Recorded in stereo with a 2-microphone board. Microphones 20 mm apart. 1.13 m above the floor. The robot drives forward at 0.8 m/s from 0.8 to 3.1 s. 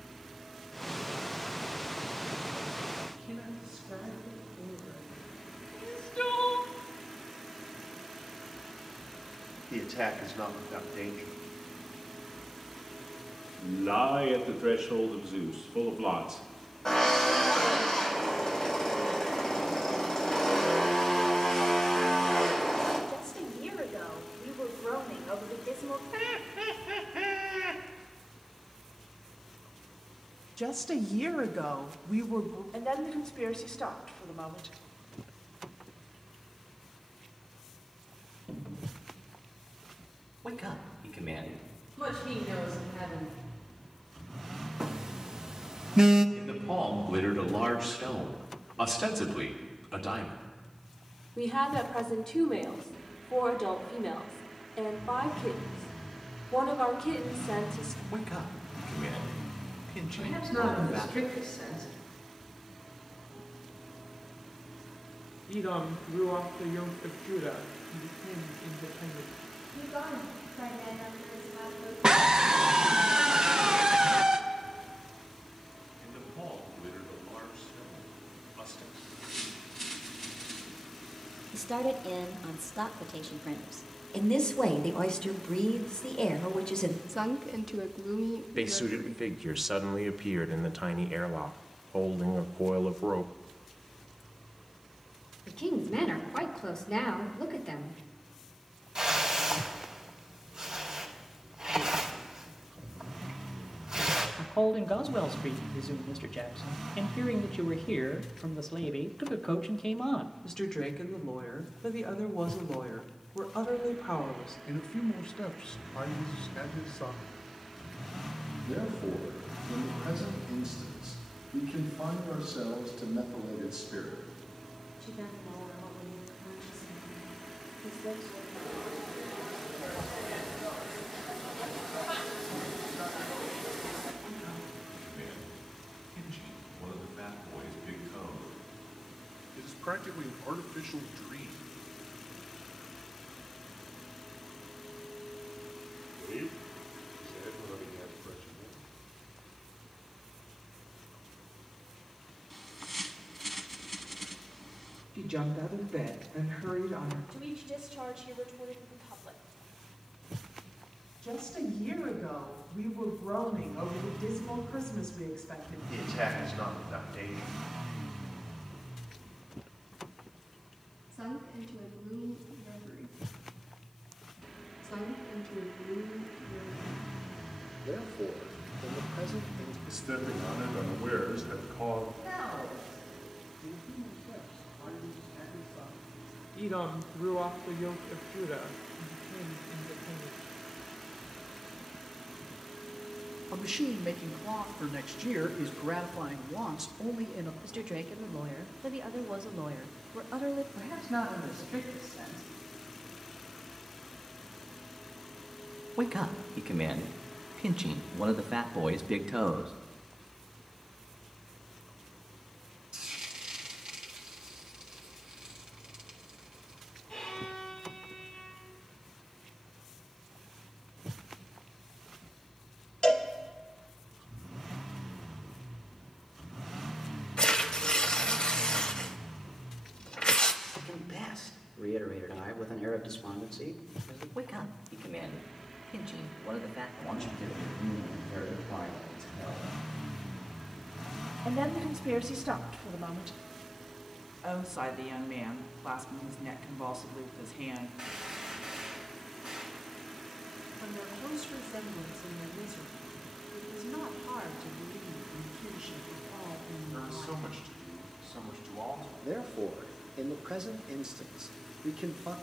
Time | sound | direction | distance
3.1 | a woman speaking | 35° right (ahead or behind) | 7.5 m
5.7 | crying | 75° left (ahead or behind) | 0.9 m
9.7 | a man speaking | centre (ahead or behind) | 1.6 m
13.6 | a man speaking | 35° right (ahead or behind) | 1.1 m
16.9 | a drill | 25° left (ahead or behind) | 5.5 m
23.1 | a woman speaking | 35° left (ahead or behind) | 2 m
26.1 | laughter | 75° right (ahead or behind) | 2 m
30.6 | a woman speaking | 10° left (ahead or behind) | 0.7 m
32.7 | a woman speaking | 50° left (ahead or behind) | 1.2 m
38.5 | a cupboard door | 55° right (ahead or behind) | 1.5 m
40.4 | a man speaking | 75° right (ahead or behind) | 2 m
42.0 | a woman speaking | 5° right (ahead or behind) | 5.5 m
44.8 | a phone buzzing | 40° right (ahead or behind) | 0.5 m
46.4 | a man speaking | centre (ahead or behind) | 1.9 m
51.4 | a woman speaking | 30° left (ahead or behind) | 1.3 m
58.1 | a man speaking | 15° left (ahead or behind) | 1.8 m
60.2 | a man speaking | 40° left (ahead or behind) | 7 m
65.5 | a woman speaking | 50° left (ahead or behind) | 0.8 m
69.7 | a woman speaking | 10° right (ahead or behind) | 7 m
72.0 | a scream | 50° right (ahead or behind) | 0.6 m
76.0 | a man speaking | 55° left (ahead or behind) | 3 m
78.9 | a bird | 5° left (ahead or behind) | 3.5 m
81.5 | a woman speaking | centre (ahead or behind) | 0.8 m
84.1 | a woman speaking | 55° left (ahead or behind) | 1.0 m
87.1 | a woman speaking | 5° right (ahead or behind) | 0.6 m
88.6 | a man speaking | 15° right (ahead or behind) | 0.5 m
95.5 | a woman speaking | 40° left (ahead or behind) | 1.4 m
99.0 | a whoosh | 80° right | 2 m
104.4 | a man speaking | 25° left (ahead or behind) | 0.7 m
110.4 | a woman speaking | 35° left (ahead or behind) | 1.1 m
114.7 | a man speaking | 60° left (ahead or behind) | 0.9 m
118.6 | a man speaking | 55° right (ahead or behind) | 6 m
125.0 | a woman speaking | 15° left (ahead or behind) | 1.9 m
128.5 | frying | 10° left (ahead or behind) | 3.5 m
134.2 | a man speaking | 20° left (ahead or behind) | 4.5 m
139.6 | a man speaking | 20° right (ahead or behind) | 1.0 m
146.2 | a man speaking | 55° left (ahead or behind) | 1.7 m
152.5 | a bird | 5° left (ahead or behind) | 0.8 m
155.1 | a woman speaking | 70° right (ahead or behind) | 1.9 m
157.3 | a woman speaking | 65° right (ahead or behind) | 2 m
161.2 | a woman speaking | 45° left (ahead or behind) | 4 m
165.9 | a man speaking | 10° left (ahead or behind) | 7 m
171.1 | a woman speaking | 35° right (ahead or behind) | 6.5 m
174.8 | a woman speaking | 45° left (ahead or behind) | 4 m
177.8 | a man speaking | 10° left (ahead or behind) | 1.2 m
179.9 | a man speaking | 45° right (ahead or behind) | 1.6 m
182.2 | a man speaking | 60° right (ahead or behind) | 4.5 m
183.6 | a man speaking | 55° left (ahead or behind) | 6 m
186.6 | a woman speaking | 45° left (ahead or behind) | 0.5 m
193.5 | a man speaking | 25° right (ahead or behind) | 0.8 m
197.6 | a woman speaking | 70° right (ahead or behind) | 0.7 m
200.8 | a man speaking | 30° right (ahead or behind) | 6 m
206.0 | a man speaking | 35° right (ahead or behind) | 0.6 m
212.9 | frying | 75° right (ahead or behind) | 1.3 m
217.1 | a violin | 40° left (ahead or behind) | 3 m
223.0 | a cowbell | 65° left (ahead or behind) | 1.6 m
227.4 | tearing paper | 60° left (ahead or behind) | 0.8 m
230.6 | a man speaking | 35° left (ahead or behind) | 1.6 m
234.3 | a man speaking | 80° right | 1.7 m
237.0 | a man speaking | 30° left (ahead or behind) | 5.5 m
241.4 | a woman speaking | 45° right (ahead or behind) | 1.3 m
244.4 | a woman speaking | 20° right (ahead or behind) | 1.0 m
248.0 | a gunshot | 65° right (ahead or behind) | 2.5 m
250.8 | a woman speaking | 70° right (ahead or behind) | 4 m
256.9 | a man speaking | 50° right (ahead or behind) | 4 m
259.2 | a man speaking | 35° right (ahead or behind) | 0.7 m